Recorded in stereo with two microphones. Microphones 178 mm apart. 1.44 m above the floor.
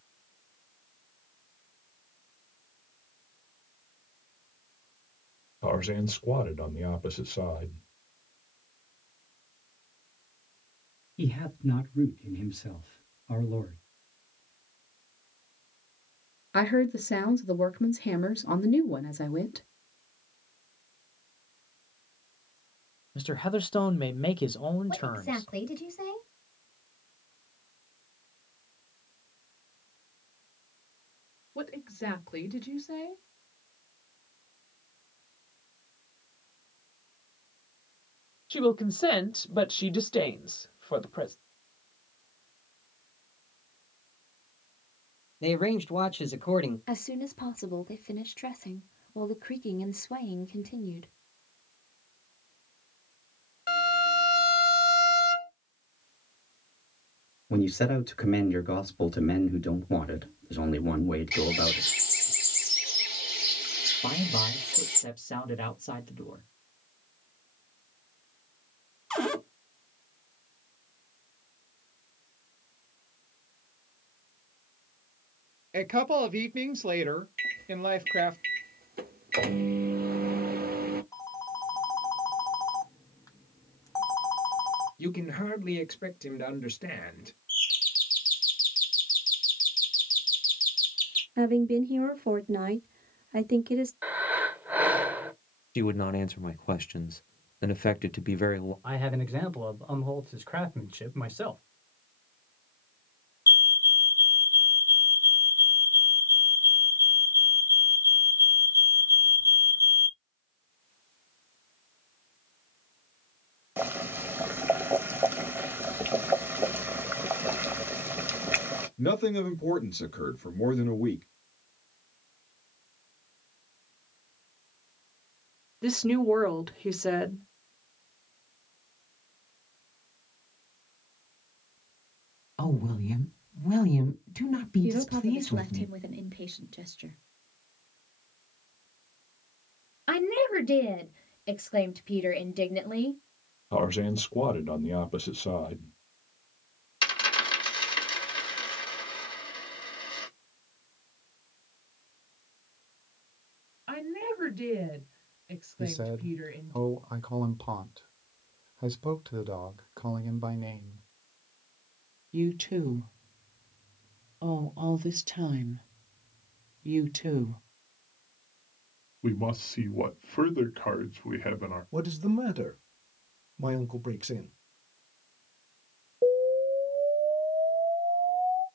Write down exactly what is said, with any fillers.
Tarzan squatted on the opposite side. He hath not root in himself, our Lord. I heard the sounds of the workmen's hammers on the new one as I went. Mister Heatherstone may make his own what terms. What exactly did you say? What exactly did you say? She will consent, but she disdains for the present. They arranged watches according. As soon as possible, they finished dressing, while the creaking and swaying continued. When you set out to commend your gospel to men who don't want it, there's only one way to go about it. By and by, footsteps sounded outside the door. A couple of evenings later, in Lifecraft. You can hardly expect him to understand. Having been here a fortnight, I think it is... She would not answer my questions, and affected to be very... I have an example of Umholtz's craftsmanship myself. Nothing of importance occurred for more than a week. This new world, he said. Oh, William, William, do not be displeased with me. Left him with an impatient gesture. I never did, exclaimed Peter indignantly. Tarzan squatted on the opposite side. Did, exclaimed he said, Peter in... Oh, I call him Pont. I spoke to the dog, calling him by name. You too. Oh, all this time. You too. We must see what further cards we have in our... What is the matter? My uncle breaks in.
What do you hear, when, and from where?
5.6 s a man speaking: 55° left (ahead or behind), 1.6 m
11.2 s a man speaking: 70° left (ahead or behind), 1.5 m
16.5 s a woman speaking: 75° left (ahead or behind), 0.8 m
23.1 s a man speaking: 25° left (ahead or behind), 0.5 m
24.9 s a woman speaking: 55° left (ahead or behind), 1.7 m
31.6 s a woman speaking: 65° left (ahead or behind), 1.3 m
38.5 s a woman speaking: 30° left (ahead or behind), 0.8 m
45.4 s a man speaking: 35° left (ahead or behind), 0.6 m
46.9 s a woman speaking: 55° left (ahead or behind), 0.8 m
53.7 s a violin: 65° left (ahead or behind), 0.6 m
57.5 s a man speaking: 65° left (ahead or behind), 1.5 m
61.3 s a bird: 55° left (ahead or behind), 1.7 m
64.0 s a man speaking: 45° left (ahead or behind), 1.1 m
69.1 s a cupboard door: 5° left (ahead or behind), 0.9 m
75.7 s a woman speaking: 50° right (ahead or behind), 0.5 m
77.4 s a microwave: 60° right (ahead or behind), 0.6 m
81.1 s a phone ringing: 20° left (ahead or behind), 1.1 m
85.0 s a man speaking: 55° left (ahead or behind), 1.0 m
87.5 s a doorbell: 50° left (ahead or behind), 1.1 m
91.4 s a woman speaking: 55° right (ahead or behind), 0.6 m
94.0 s breathing: 10° right (ahead or behind), 0.6 m
95.8 s a man speaking: 55° left (ahead or behind), 0.5 m
98.8 s a man speaking: 10° right (ahead or behind), 1.3 m
103.5 s a fire alarm: 15° left (ahead or behind), 0.8 m
113.8 s boiling: 10° right (ahead or behind), 0.7 m
119.0 s a man speaking: 75° left (ahead or behind), 1.3 m
125.8 s a woman speaking: 5° right (ahead or behind), 1.1 m
132.6 s a woman speaking: 50° left (ahead or behind), 1.7 m
134.8 s a woman speaking: 70° right (ahead or behind), 0.7 m
140.1 s a woman speaking: 50° left (ahead or behind), 1.2 m
143.7 s a man speaking: 35° left (ahead or behind), 0.8 m
147.0 s a dropped coin: 30° left (ahead or behind), 1.1 m
153.9 s a woman speaking: 60° right (ahead or behind), 1.0 m
155.8 s a man speaking: 25° right (ahead or behind), 0.6 m
162.3 s a woman speaking: 45° right (ahead or behind), 0.5 m
169.2 s a man speaking: 55° left (ahead or behind), 1.2 m
171.9 s a man speaking: 40° right (ahead or behind), 0.9 m
176.2 s an explosion: 40° right (ahead or behind), 0.8 m